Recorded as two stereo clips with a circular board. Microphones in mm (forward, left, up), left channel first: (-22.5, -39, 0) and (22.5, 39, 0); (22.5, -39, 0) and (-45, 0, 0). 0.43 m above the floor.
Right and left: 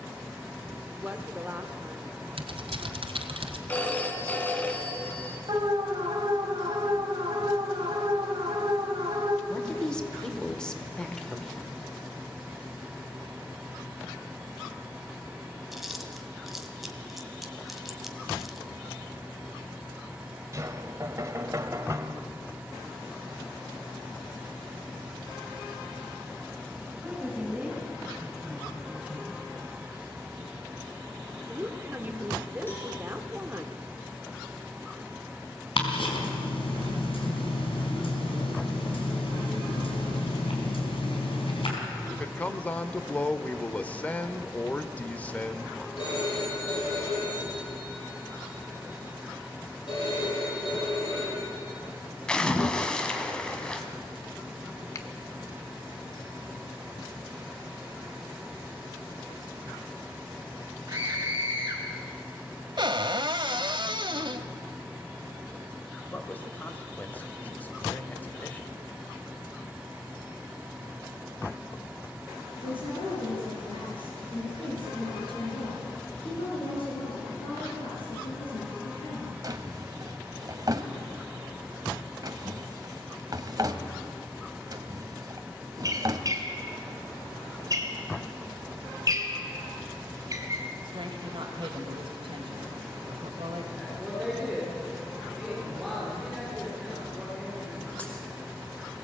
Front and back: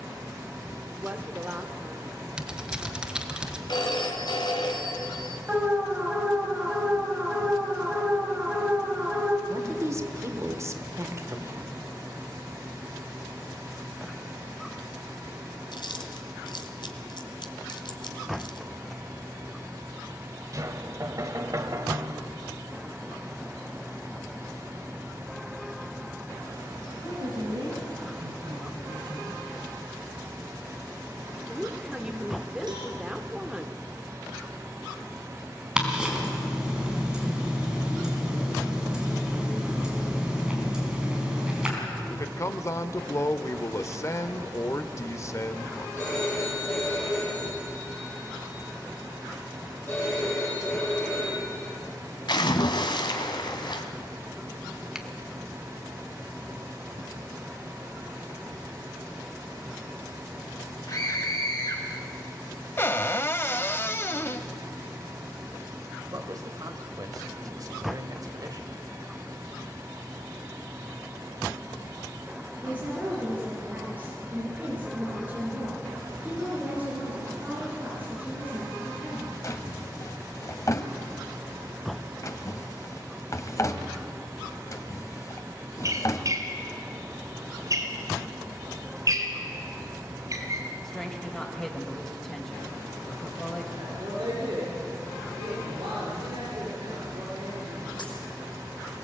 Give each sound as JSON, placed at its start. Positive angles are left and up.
{"t": 0.9, "sound": "a woman speaking", "azimuth_deg": 110, "distance_m": 1.1}
{"t": 2.4, "sound": "typing on a keyboard", "azimuth_deg": 75, "distance_m": 1.5}
{"t": 3.7, "sound": "a phone ringing", "azimuth_deg": -50, "distance_m": 2.0}
{"t": 5.5, "sound": "an alarm", "azimuth_deg": 80, "distance_m": 2.0}
{"t": 9.5, "sound": "a man speaking", "azimuth_deg": 165, "distance_m": 1.5}
{"t": 15.7, "sound": "chewing", "azimuth_deg": -30, "distance_m": 1.8}
{"t": 20.5, "sound": "knocking", "azimuth_deg": 110, "distance_m": 1.3}
{"t": 27.0, "sound": "a woman speaking", "azimuth_deg": 135, "distance_m": 4.0}
{"t": 31.3, "sound": "a woman speaking", "azimuth_deg": 85, "distance_m": 1.3}
{"t": 32.7, "sound": "a cowbell", "azimuth_deg": 170, "distance_m": 4.5}
{"t": 35.8, "sound": "ticking", "azimuth_deg": -130, "distance_m": 4.5}
{"t": 42.1, "sound": "a man speaking", "azimuth_deg": -55, "distance_m": 1.1}
{"t": 46.0, "sound": "a phone ringing", "azimuth_deg": -90, "distance_m": 9.5}
{"t": 52.3, "sound": "a splash", "azimuth_deg": -40, "distance_m": 1.7}
{"t": 55.0, "sound": "a finger snap", "azimuth_deg": -130, "distance_m": 1.3}
{"t": 60.9, "sound": "a scream", "azimuth_deg": 0, "distance_m": 4.0}
{"t": 62.8, "sound": "a cupboard door", "azimuth_deg": 30, "distance_m": 0.9}
{"t": 66.1, "sound": "a man speaking", "azimuth_deg": 170, "distance_m": 2.0}
{"t": 72.6, "sound": "a woman speaking", "azimuth_deg": -140, "distance_m": 8.5}
{"t": 79.4, "sound": "a drawer", "azimuth_deg": 15, "distance_m": 1.2}
{"t": 85.8, "sound": "a squeak", "azimuth_deg": 110, "distance_m": 2.5}
{"t": 90.8, "sound": "a woman speaking", "azimuth_deg": 50, "distance_m": 2.0}
{"t": 93.7, "sound": "a man speaking", "azimuth_deg": 150, "distance_m": 6.5}
{"t": 98.0, "sound": "a dropped coin", "azimuth_deg": -50, "distance_m": 5.5}